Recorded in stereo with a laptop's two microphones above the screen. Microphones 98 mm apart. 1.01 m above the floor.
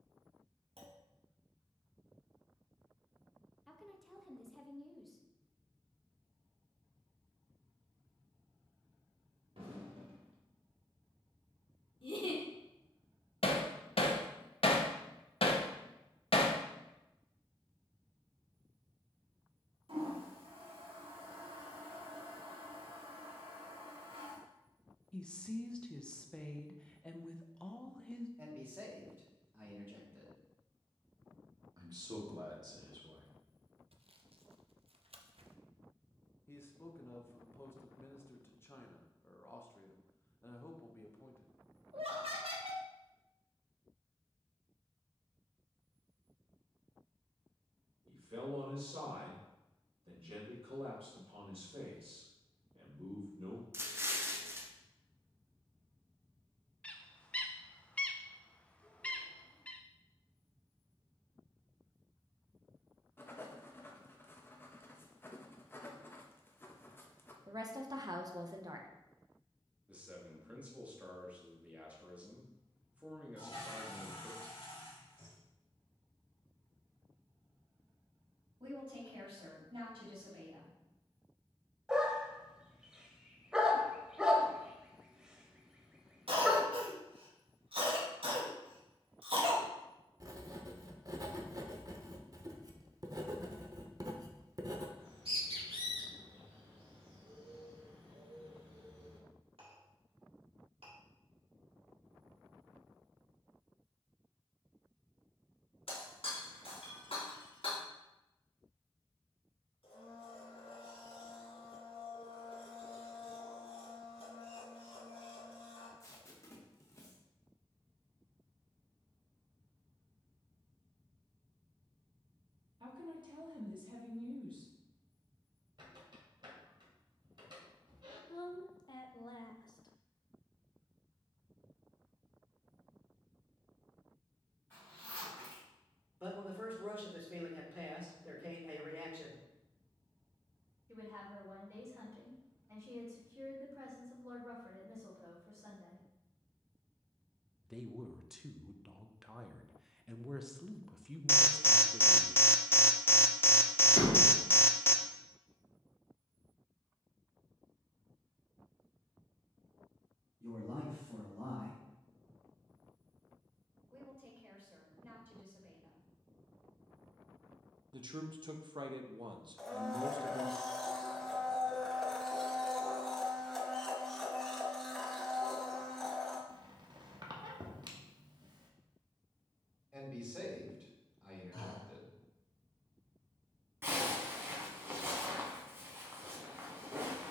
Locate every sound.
0.8 s a clunk: 80° right, 0.9 m
3.7 s a woman speaking: centre (ahead or behind), 1.2 m
9.6 s an explosion: 70° right (ahead or behind), 1.5 m
12.0 s a giggle: 60° left (ahead or behind), 1.2 m
13.4 s hammering: 75° left (ahead or behind), 0.7 m
19.9 s a toilet flushing: 70° right (ahead or behind), 1.1 m
25.1 s a woman speaking: 10° left (ahead or behind), 0.6 m
28.4 s a man speaking: 20° right (ahead or behind), 2.5 m
31.8 s a man speaking: 45° right (ahead or behind), 1.9 m
33.9 s sawing: 75° right (ahead or behind), 0.5 m
36.5 s a man speaking: 25° left (ahead or behind), 0.9 m
41.9 s laughter: 75° right (ahead or behind), 1.2 m
48.1 s a man speaking: 80° right, 3.5 m
53.7 s an explosion: 25° right (ahead or behind), 0.5 m
56.8 s a bird: 10° left (ahead or behind), 0.5 m
63.2 s writing: 25° left (ahead or behind), 1.0 m
67.5 s a woman speaking: 40° right (ahead or behind), 0.8 m
69.9 s a man speaking: 15° right (ahead or behind), 1.2 m
73.4 s a toilet flushing: 60° left (ahead or behind), 1.9 m
78.6 s a woman speaking: 65° right (ahead or behind), 3 m
81.9 s a dog barking: 10° right (ahead or behind), 0.9 m
86.3 s a cough: 70° right (ahead or behind), 1.6 m
90.2 s writing: 40° right (ahead or behind), 0.8 m
95.0 s a bird: 75° right (ahead or behind), 2.5 m
99.6 s a clink: 75° right (ahead or behind), 2 m
105.9 s breaking glass: 75° left (ahead or behind), 3 m
109.8 s a blender: 70° left (ahead or behind), 2.5 m
116.0 s tape being pulled: 30° left (ahead or behind), 1.1 m
122.8 s a woman speaking: 55° right (ahead or behind), 1.9 m
125.8 s a squeak: 50° right (ahead or behind), 2.5 m
128.3 s a woman speaking: 45° left (ahead or behind), 0.7 m
134.7 s a zipper: 20° left (ahead or behind), 3.5 m
136.2 s a man speaking: 20° right (ahead or behind), 3 m
140.9 s a woman speaking: 30° right (ahead or behind), 1.7 m
147.6 s a man speaking: 5° right (ahead or behind), 0.6 m
151.3 s an alarm: 25° left (ahead or behind), 0.5 m
153.9 s a door slam: 70° left (ahead or behind), 1.8 m
160.4 s a man speaking: 30° right (ahead or behind), 1.6 m
163.9 s a woman speaking: 20° right (ahead or behind), 3.5 m
167.9 s a man speaking: 50° right (ahead or behind), 0.8 m
169.6 s a blender: 5° left (ahead or behind), 0.7 m
176.5 s a squeak: 50° right (ahead or behind), 0.8 m
179.9 s a man speaking: 15° right (ahead or behind), 3 m
181.5 s breathing: 50° left (ahead or behind), 1.4 m
183.8 s a zipper: 25° right (ahead or behind), 1.6 m